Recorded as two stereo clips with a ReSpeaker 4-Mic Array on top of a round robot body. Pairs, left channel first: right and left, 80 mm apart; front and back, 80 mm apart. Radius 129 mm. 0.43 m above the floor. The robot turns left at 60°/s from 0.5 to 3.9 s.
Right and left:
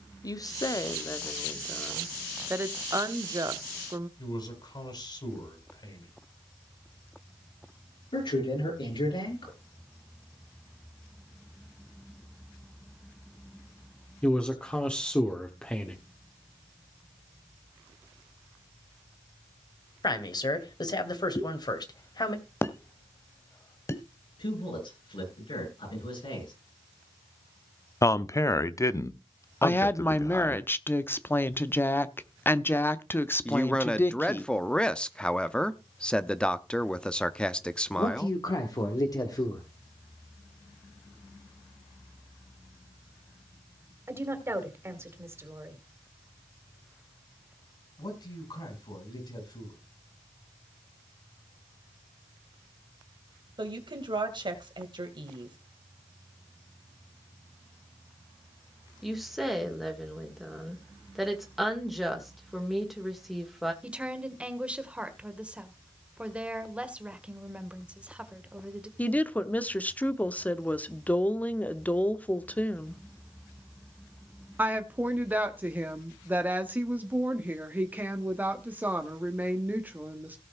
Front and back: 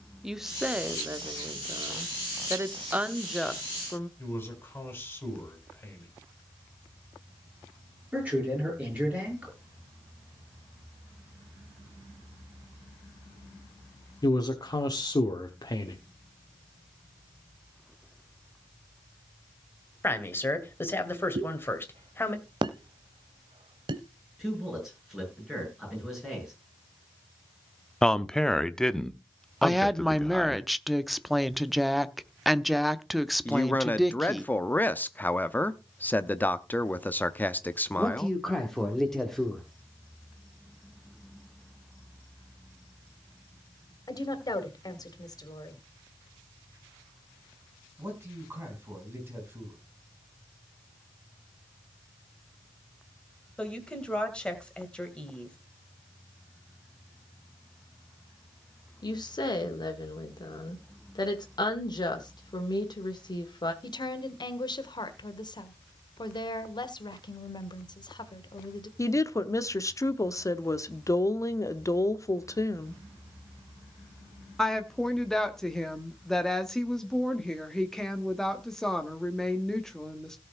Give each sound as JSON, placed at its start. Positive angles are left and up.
{"t": 0.2, "sound": "a woman speaking", "azimuth_deg": -95, "distance_m": 1.2}
{"t": 4.2, "sound": "a man speaking", "azimuth_deg": -65, "distance_m": 4.5}
{"t": 8.1, "sound": "a man speaking", "azimuth_deg": -105, "distance_m": 8.0}
{"t": 14.2, "sound": "a man speaking", "azimuth_deg": -20, "distance_m": 1.6}
{"t": 20.0, "sound": "a man speaking", "azimuth_deg": -60, "distance_m": 2.0}
{"t": 21.4, "sound": "a pop", "azimuth_deg": -150, "distance_m": 0.7}
{"t": 24.4, "sound": "a man speaking", "azimuth_deg": -95, "distance_m": 8.0}
{"t": 28.0, "sound": "a man speaking", "azimuth_deg": -80, "distance_m": 0.8}
{"t": 29.6, "sound": "a woman speaking", "azimuth_deg": -90, "distance_m": 0.8}
{"t": 33.5, "sound": "a man speaking", "azimuth_deg": -30, "distance_m": 0.9}
{"t": 38.0, "sound": "a man speaking", "azimuth_deg": -85, "distance_m": 1.9}
{"t": 44.1, "sound": "a woman speaking", "azimuth_deg": 35, "distance_m": 2.5}
{"t": 48.0, "sound": "a man speaking", "azimuth_deg": -120, "distance_m": 6.0}
{"t": 53.6, "sound": "a woman speaking", "azimuth_deg": 75, "distance_m": 3.0}
{"t": 59.0, "sound": "a woman speaking", "azimuth_deg": 0, "distance_m": 2.0}
{"t": 63.8, "sound": "a woman speaking", "azimuth_deg": 15, "distance_m": 1.8}
{"t": 69.0, "sound": "a woman speaking", "azimuth_deg": -25, "distance_m": 1.2}
{"t": 74.6, "sound": "a woman speaking", "azimuth_deg": 75, "distance_m": 1.3}